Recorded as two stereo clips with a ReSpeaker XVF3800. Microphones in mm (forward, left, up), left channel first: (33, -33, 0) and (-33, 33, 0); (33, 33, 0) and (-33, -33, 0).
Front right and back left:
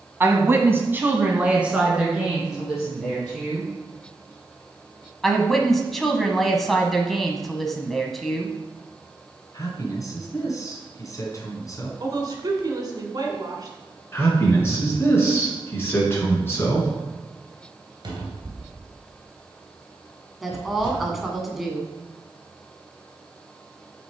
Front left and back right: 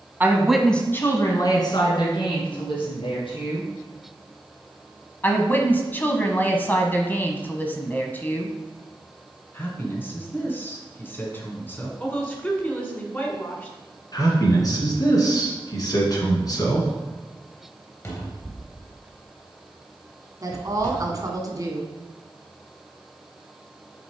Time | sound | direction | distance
0.2 | a woman speaking | 175° left | 1.2 m
5.2 | a woman speaking | 40° left | 1.2 m
9.5 | a man speaking | 15° right | 2 m
12.0 | a woman speaking | 105° left | 2.0 m
14.1 | a man speaking | 15° left | 2.5 m
18.0 | a cupboard door | 100° left | 2.5 m
20.4 | a woman speaking | 140° right | 1.5 m